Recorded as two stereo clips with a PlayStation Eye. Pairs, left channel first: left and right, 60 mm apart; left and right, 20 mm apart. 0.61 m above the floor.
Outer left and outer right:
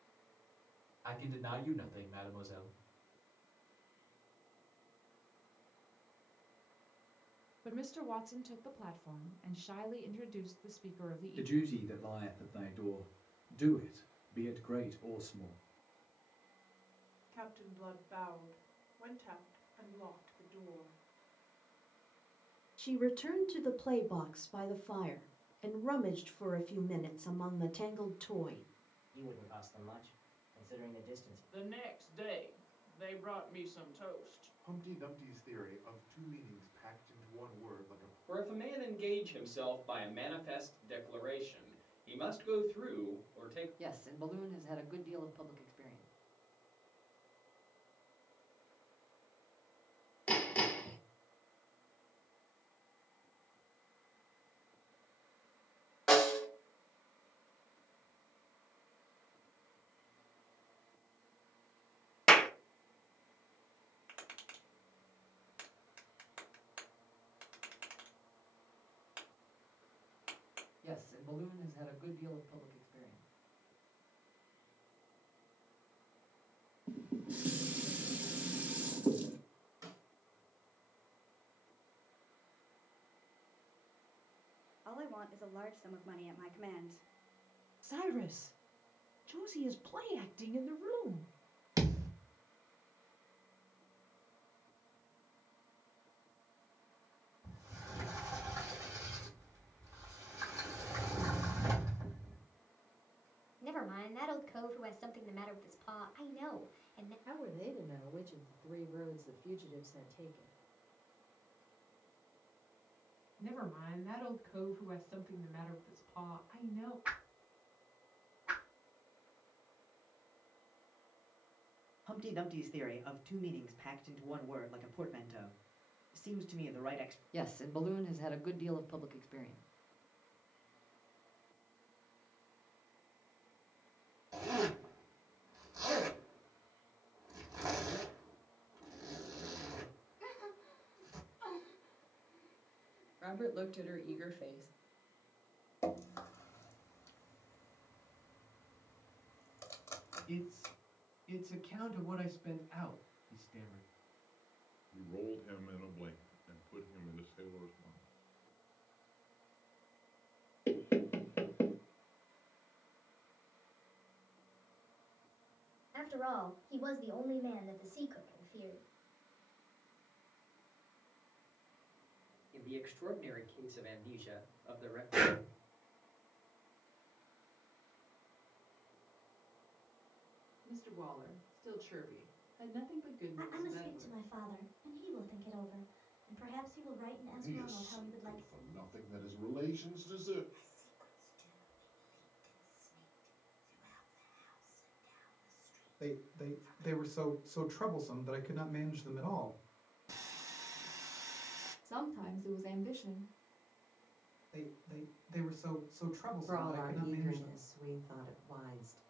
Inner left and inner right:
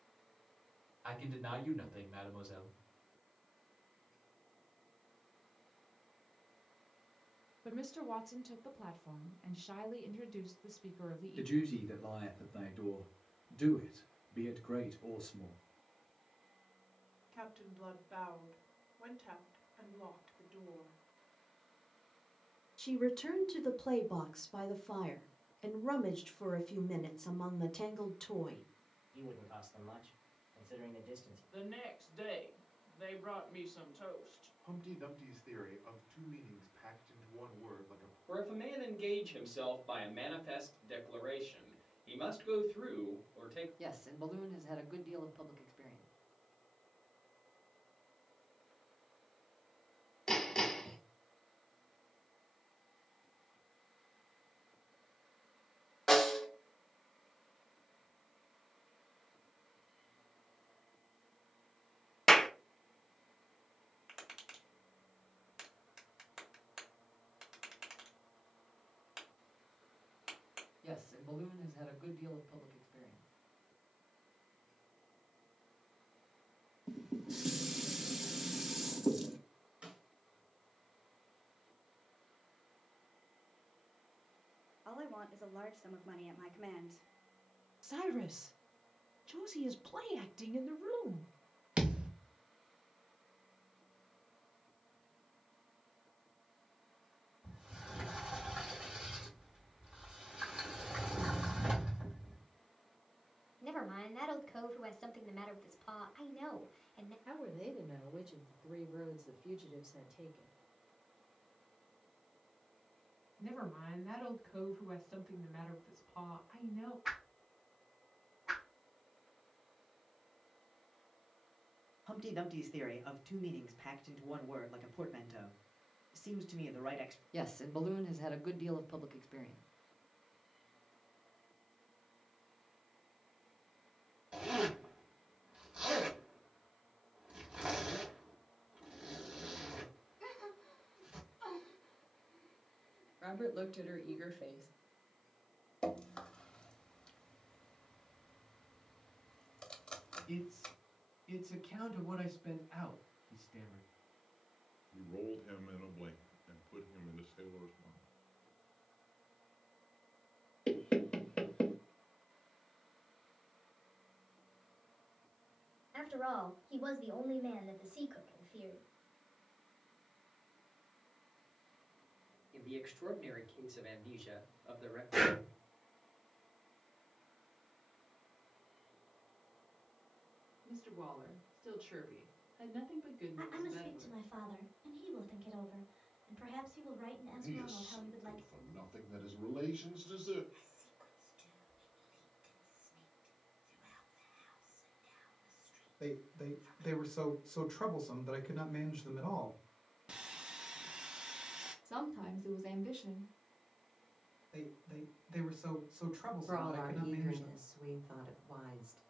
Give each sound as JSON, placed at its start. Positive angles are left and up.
{"t": 1.0, "sound": "a man speaking", "side_deg": -65, "distance_m": 2.0}
{"t": 7.7, "sound": "a woman speaking", "side_deg": 0, "distance_m": 0.7}
{"t": 11.4, "sound": "a man speaking", "side_deg": 15, "distance_m": 0.9}
{"t": 17.3, "sound": "a woman speaking", "side_deg": -40, "distance_m": 1.1}
{"t": 22.8, "sound": "a woman speaking", "side_deg": 20, "distance_m": 0.7}
{"t": 29.1, "sound": "a man speaking", "side_deg": -60, "distance_m": 1.7}
{"t": 31.5, "sound": "a woman speaking", "side_deg": 0, "distance_m": 1.2}
{"t": 34.6, "sound": "a man speaking", "side_deg": -50, "distance_m": 1.7}
{"t": 38.3, "sound": "a man speaking", "side_deg": -20, "distance_m": 1.3}
{"t": 43.8, "sound": "a man speaking", "side_deg": -20, "distance_m": 0.7}
{"t": 50.3, "sound": "hammering", "side_deg": 20, "distance_m": 0.9}
{"t": 56.1, "sound": "a snare drum", "side_deg": 5, "distance_m": 1.2}
{"t": 62.3, "sound": "a clap", "side_deg": 15, "distance_m": 0.6}
{"t": 64.1, "sound": "tapping", "side_deg": -25, "distance_m": 1.2}
{"t": 70.8, "sound": "a man speaking", "side_deg": -45, "distance_m": 1.6}
{"t": 76.9, "sound": "dishes clattering", "side_deg": -25, "distance_m": 0.6}
{"t": 79.8, "sound": "a snare drum", "side_deg": -70, "distance_m": 2.0}
{"t": 84.8, "sound": "a woman speaking", "side_deg": -15, "distance_m": 0.8}
{"t": 87.8, "sound": "a woman speaking", "side_deg": -30, "distance_m": 0.6}
{"t": 91.8, "sound": "a thud", "side_deg": -70, "distance_m": 0.8}
{"t": 97.4, "sound": "a sliding door", "side_deg": -55, "distance_m": 2.0}
{"t": 103.6, "sound": "a woman speaking", "side_deg": 5, "distance_m": 0.9}
{"t": 107.2, "sound": "a woman speaking", "side_deg": -40, "distance_m": 1.5}
{"t": 113.4, "sound": "a woman speaking", "side_deg": -10, "distance_m": 1.5}
{"t": 117.0, "sound": "a whoosh", "side_deg": -20, "distance_m": 0.7}
{"t": 122.1, "sound": "a man speaking", "side_deg": -15, "distance_m": 0.8}
{"t": 127.3, "sound": "a man speaking", "side_deg": 15, "distance_m": 0.6}
{"t": 134.3, "sound": "a zipper", "side_deg": -85, "distance_m": 1.3}
{"t": 140.2, "sound": "a gasp", "side_deg": 20, "distance_m": 1.0}
{"t": 143.2, "sound": "a woman speaking", "side_deg": -10, "distance_m": 0.9}
{"t": 145.8, "sound": "dripping", "side_deg": 45, "distance_m": 0.6}
{"t": 150.3, "sound": "a man speaking", "side_deg": 0, "distance_m": 1.6}
{"t": 154.9, "sound": "a man speaking", "side_deg": 30, "distance_m": 0.6}
{"t": 160.7, "sound": "knocking", "side_deg": 40, "distance_m": 0.5}
{"t": 165.9, "sound": "a woman speaking", "side_deg": -65, "distance_m": 1.9}
{"t": 172.5, "sound": "a man speaking", "side_deg": -30, "distance_m": 1.3}
{"t": 175.1, "sound": "breathing", "side_deg": -10, "distance_m": 0.9}
{"t": 180.7, "sound": "a woman speaking", "side_deg": -65, "distance_m": 1.7}
{"t": 183.4, "sound": "a woman speaking", "side_deg": -60, "distance_m": 2.0}
{"t": 187.4, "sound": "a man speaking", "side_deg": -45, "distance_m": 1.9}
{"t": 190.5, "sound": "whispering", "side_deg": -50, "distance_m": 1.9}
{"t": 196.0, "sound": "a man speaking", "side_deg": 10, "distance_m": 0.8}
{"t": 200.1, "sound": "sawing", "side_deg": -55, "distance_m": 0.5}
{"t": 201.8, "sound": "a woman speaking", "side_deg": -50, "distance_m": 1.9}
{"t": 204.5, "sound": "a man speaking", "side_deg": -70, "distance_m": 1.9}
{"t": 206.5, "sound": "a woman speaking", "side_deg": -70, "distance_m": 1.8}